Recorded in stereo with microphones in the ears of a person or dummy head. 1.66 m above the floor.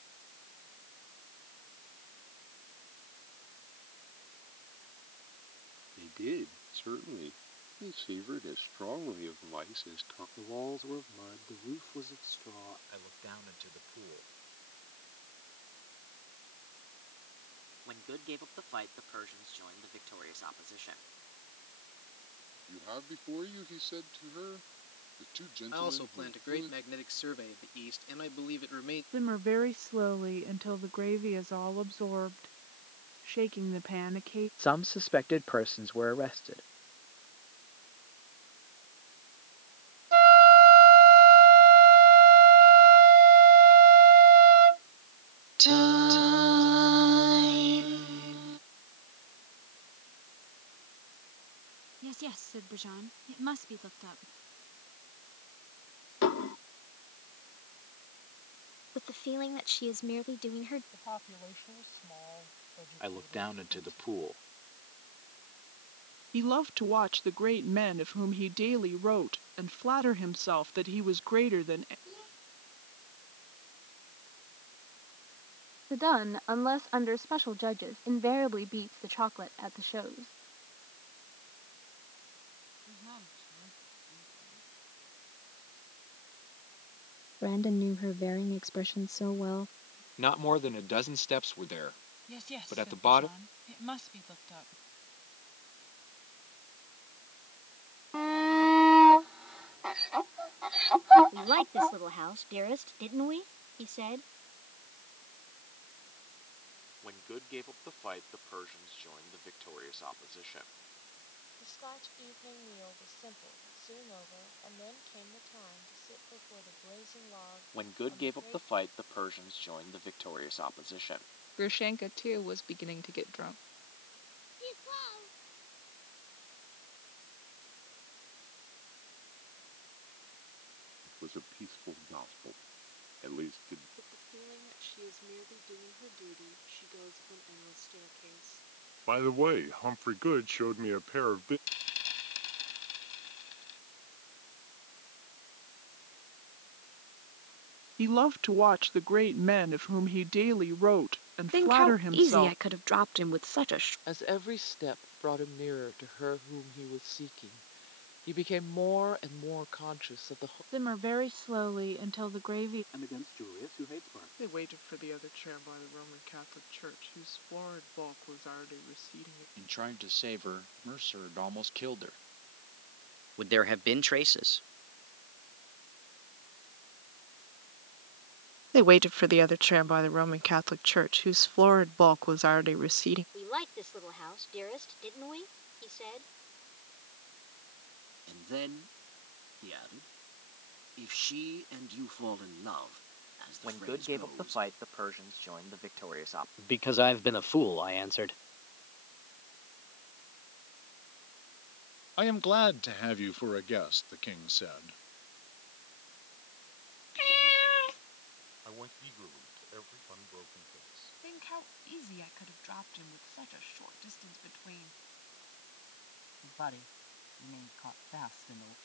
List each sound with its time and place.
6.0 s a man speaking: 50° right (ahead or behind); by 10.3 s 5° left (ahead or behind)
10.4 s a man speaking: 15° left (ahead or behind)
12.9 s a man speaking: 75° right (ahead or behind)
17.9 s a man speaking: 70° right (ahead or behind)
22.7 s a man speaking: 30° right (ahead or behind)
25.7 s a man speaking: 90° left
29.1 s a woman speaking: 50° right (ahead or behind)
34.6 s a man speaking: 5° left (ahead or behind)
40.1 s a flute: 50° right (ahead or behind)
45.6 s singing: 65° right (ahead or behind)
52.0 s a woman speaking: 65° right (ahead or behind)
56.2 s dishes clattering: 75° left (ahead or behind)
59.0 s a woman speaking: 60° left (ahead or behind)
60.9 s a woman speaking: 20° left (ahead or behind)
63.0 s a man speaking: 10° right (ahead or behind)
66.3 s a woman speaking: 75° right (ahead or behind)
72.0 s a child speaking: 5° right (ahead or behind)
75.9 s a woman speaking: 15° right (ahead or behind)
82.9 s a woman speaking: 25° right (ahead or behind)
87.4 s a woman speaking: 20° left (ahead or behind)
90.2 s a man speaking: 40° left (ahead or behind)
92.3 s a woman speaking: centre (ahead or behind)
98.1 s a shout: 5° right (ahead or behind)
101.3 s a woman speaking: 35° right (ahead or behind)
107.0 s a man speaking: 5° left (ahead or behind)
111.6 s a woman speaking: 20° left (ahead or behind)
117.7 s a man speaking: 30° left (ahead or behind)
121.6 s a woman speaking: 55° left (ahead or behind)
124.6 s a child speaking: 35° left (ahead or behind)
131.1 s a man speaking: 40° right (ahead or behind)
134.0 s a woman speaking: 50° right (ahead or behind)
139.1 s a man speaking: 55° right (ahead or behind)
141.7 s a rattle: 75° left (ahead or behind)
148.0 s a woman speaking: 50° right (ahead or behind)
151.5 s a woman speaking: 65° right (ahead or behind)
154.1 s a woman speaking: 50° left (ahead or behind)
160.7 s a woman speaking: 25° right (ahead or behind)
162.9 s a man speaking: 20° left (ahead or behind)
164.4 s a woman speaking: 80° left
169.6 s a man speaking: 45° right (ahead or behind)
173.4 s a man speaking: 65° right (ahead or behind)
178.7 s a woman speaking: 85° right
183.3 s a woman speaking: 5° left (ahead or behind)
188.3 s a man speaking: 80° right
193.6 s a man speaking: 15° right (ahead or behind)
196.6 s a man speaking: 15° left (ahead or behind)
202.2 s a man speaking: 70° left (ahead or behind)
207.2 s a cat meowing: 35° left (ahead or behind)
208.7 s a man speaking: 25° right (ahead or behind)
211.2 s a woman speaking: 85° left
216.4 s a woman speaking: 60° left (ahead or behind)